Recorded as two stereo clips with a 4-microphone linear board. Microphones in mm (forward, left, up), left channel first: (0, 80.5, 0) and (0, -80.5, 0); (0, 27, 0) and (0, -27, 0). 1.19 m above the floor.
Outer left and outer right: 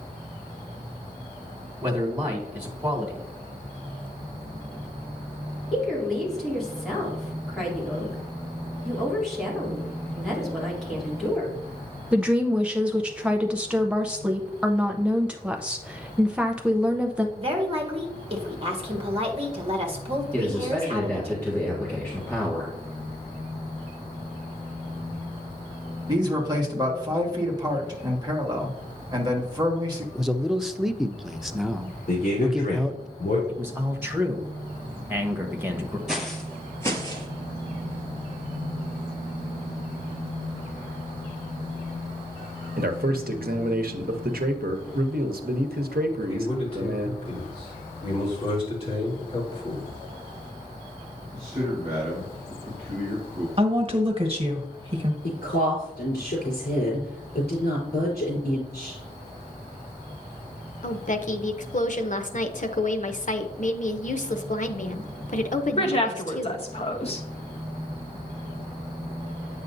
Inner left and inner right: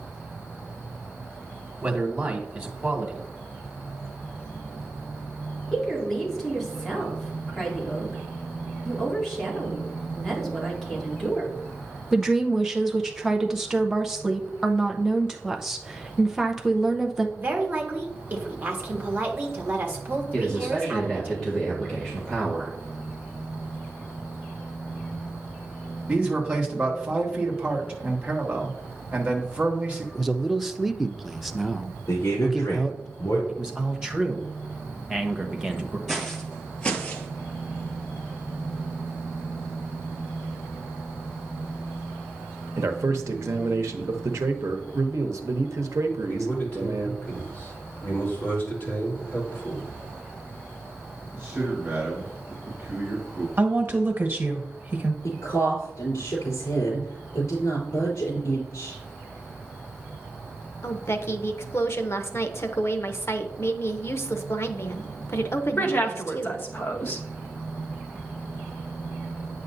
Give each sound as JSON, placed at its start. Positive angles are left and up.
{"t": 1.8, "sound": "a man speaking", "side_deg": -20, "distance_m": 1.1}
{"t": 5.7, "sound": "a woman speaking", "side_deg": 0, "distance_m": 2.5}
{"t": 12.1, "sound": "a woman speaking", "side_deg": -5, "distance_m": 0.6}
{"t": 17.4, "sound": "a woman speaking", "side_deg": -35, "distance_m": 1.6}
{"t": 20.3, "sound": "a man speaking", "side_deg": 15, "distance_m": 1.7}
{"t": 26.1, "sound": "a man speaking", "side_deg": -25, "distance_m": 1.6}
{"t": 30.1, "sound": "a man speaking", "side_deg": 0, "distance_m": 0.5}
{"t": 32.1, "sound": "a man speaking", "side_deg": 60, "distance_m": 3.0}
{"t": 33.5, "sound": "a man speaking", "side_deg": -15, "distance_m": 1.1}
{"t": 36.1, "sound": "footsteps", "side_deg": 0, "distance_m": 1.5}
{"t": 42.8, "sound": "a man speaking", "side_deg": -70, "distance_m": 0.8}
{"t": 46.1, "sound": "a man speaking", "side_deg": 35, "distance_m": 3.5}
{"t": 51.3, "sound": "a man speaking", "side_deg": -40, "distance_m": 2.0}
{"t": 53.6, "sound": "a woman speaking", "side_deg": -35, "distance_m": 1.2}
{"t": 55.2, "sound": "a woman speaking", "side_deg": 80, "distance_m": 4.0}
{"t": 60.8, "sound": "a woman speaking", "side_deg": 50, "distance_m": 0.7}
{"t": 65.8, "sound": "a woman speaking", "side_deg": 40, "distance_m": 1.0}